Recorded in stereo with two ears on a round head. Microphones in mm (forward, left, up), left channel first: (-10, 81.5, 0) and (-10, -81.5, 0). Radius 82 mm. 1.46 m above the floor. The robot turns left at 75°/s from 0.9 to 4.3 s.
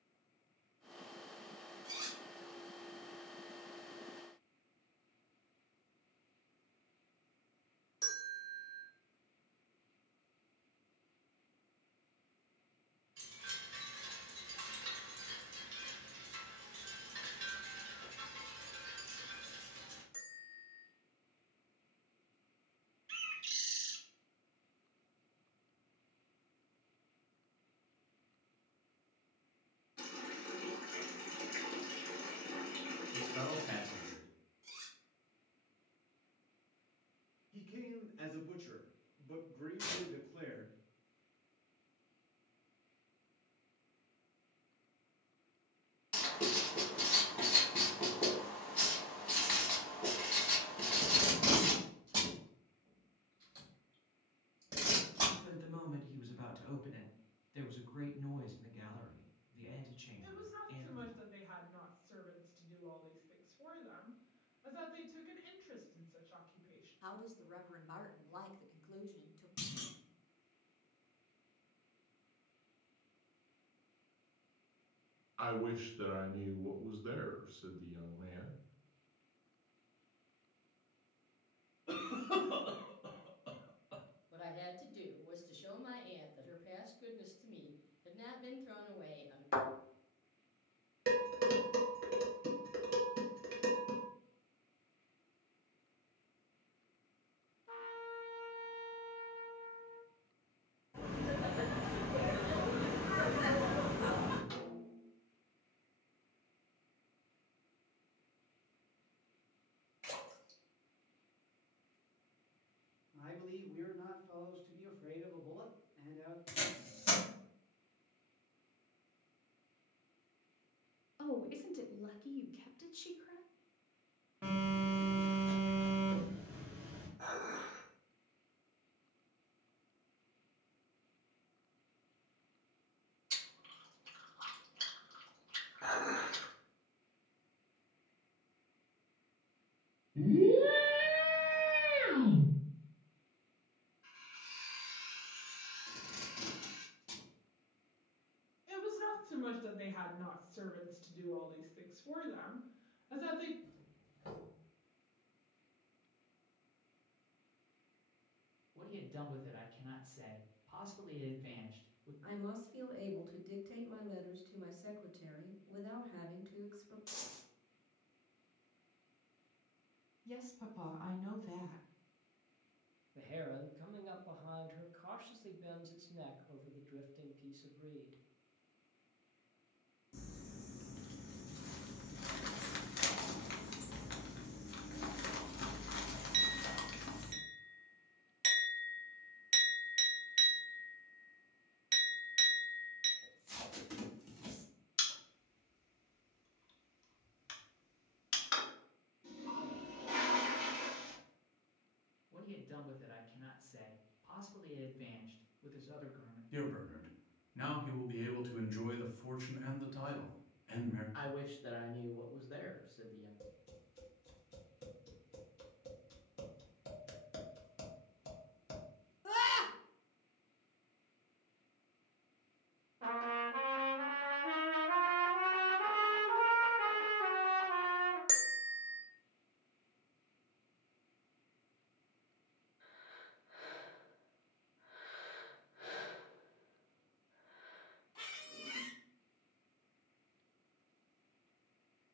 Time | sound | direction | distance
1.9 | cutlery clinking | 25° right (ahead or behind) | 0.5 m
8.0 | a bell | 20° left (ahead or behind) | 1.1 m
13.2 | a chime | 70° right (ahead or behind) | 0.7 m
20.1 | a bell | 20° left (ahead or behind) | 1.0 m
23.1 | a bird | 75° right (ahead or behind) | 0.6 m
30.0 | a running tap | 50° left (ahead or behind) | 1.7 m
33.1 | a man speaking | 5° right (ahead or behind) | 0.9 m
34.6 | cutlery clinking | 15° right (ahead or behind) | 0.5 m
37.5 | a man speaking | 35° left (ahead or behind) | 1.2 m
39.8 | tearing paper | 70° left (ahead or behind) | 0.7 m
46.1 | writing | 5° left (ahead or behind) | 0.9 m
50.9 | tape being pulled | 25° right (ahead or behind) | 1.4 m
55.4 | a woman speaking | 75° left (ahead or behind) | 1.1 m
60.2 | a woman speaking | 65° left (ahead or behind) | 1.7 m
67.0 | a woman speaking | 90° left | 0.6 m
69.6 | a clunk | 65° left (ahead or behind) | 0.8 m
75.4 | a man speaking | 75° right (ahead or behind) | 1.1 m
81.9 | a cough | 25° left (ahead or behind) | 0.8 m
84.3 | a woman speaking | 60° left (ahead or behind) | 0.7 m
89.5 | a thud | 45° left (ahead or behind) | 1.0 m
91.1 | dishes clattering | 55° right (ahead or behind) | 0.7 m
97.7 | a trumpet | 30° left (ahead or behind) | 0.7 m
100.9 | laughter | 15° left (ahead or behind) | 1.1 m
104.5 | a snare drum | 20° left (ahead or behind) | 1.1 m
110.0 | a splash | 15° right (ahead or behind) | 1.1 m
113.1 | a man speaking | 5° left (ahead or behind) | 1.1 m
116.5 | tape being pulled | 30° left (ahead or behind) | 0.7 m
121.2 | a woman speaking | 45° left (ahead or behind) | 0.5 m
124.4 | a phone buzzing | 10° right (ahead or behind) | 1.0 m
127.2 | dishes clattering | 40° right (ahead or behind) | 0.8 m
133.3 | chewing | 45° right (ahead or behind) | 1.1 m
135.8 | dishes clattering | 5° left (ahead or behind) | 0.7 m
140.2 | a scream | 20° right (ahead or behind) | 0.8 m
144.0 | cutlery clinking | 55° left (ahead or behind) | 1.6 m
145.9 | tape being pulled | 50° left (ahead or behind) | 0.9 m
148.7 | a woman speaking | 30° left (ahead or behind) | 1.0 m
153.6 | a doorbell | 60° left (ahead or behind) | 1.7 m
158.8 | a man speaking | 25° right (ahead or behind) | 1.0 m
162.2 | a woman speaking | 70° right (ahead or behind) | 0.8 m
167.1 | a dropped coin | 20° left (ahead or behind) | 1.2 m
170.2 | a woman speaking | 15° left (ahead or behind) | 0.9 m
173.2 | a man speaking | 45° right (ahead or behind) | 0.5 m
180.1 | crumpling | 55° left (ahead or behind) | 0.6 m
186.3 | a clink | 35° right (ahead or behind) | 0.5 m
193.2 | tape being pulled | centre (ahead or behind) | 0.9 m
195.0 | a pop | 70° left (ahead or behind) | 0.6 m
199.2 | a toilet flushing | 50° left (ahead or behind) | 1.5 m
202.3 | a man speaking | 75° left (ahead or behind) | 1.2 m
206.5 | a man speaking | 70° left (ahead or behind) | 1.0 m
211.1 | a man speaking | 75° left (ahead or behind) | 0.6 m
213.4 | tapping | 55° left (ahead or behind) | 0.8 m
219.2 | a scream | 45° left (ahead or behind) | 0.5 m
223.0 | a trumpet | 30° right (ahead or behind) | 0.7 m
228.3 | a bell | 20° right (ahead or behind) | 0.5 m
232.8 | breathing | 50° left (ahead or behind) | 1.0 m
238.2 | a squeak | 25° left (ahead or behind) | 0.6 m